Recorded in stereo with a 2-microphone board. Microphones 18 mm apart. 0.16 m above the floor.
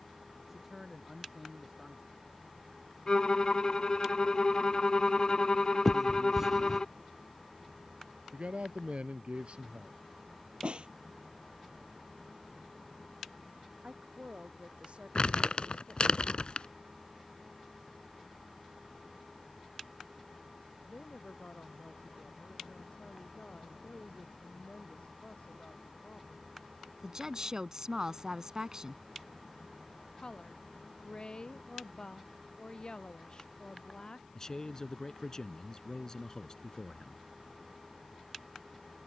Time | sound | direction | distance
0.5 | a man speaking | 10° right (ahead or behind) | ?
3.1 | a violin | 40° left (ahead or behind) | ?
5.8 | a finger snap | 20° right (ahead or behind) | ?
8.3 | a man speaking | 65° right (ahead or behind) | ?
10.6 | a snare drum | 60° right (ahead or behind) | ?
13.8 | a woman speaking | 65° right (ahead or behind) | ?
15.2 | crumpling | 55° left (ahead or behind) | ?
20.8 | a woman speaking | 65° left (ahead or behind) | ?
27.0 | a woman speaking | 30° right (ahead or behind) | ?
30.2 | a woman speaking | 35° left (ahead or behind) | ?
34.4 | a man speaking | 30° left (ahead or behind) | ?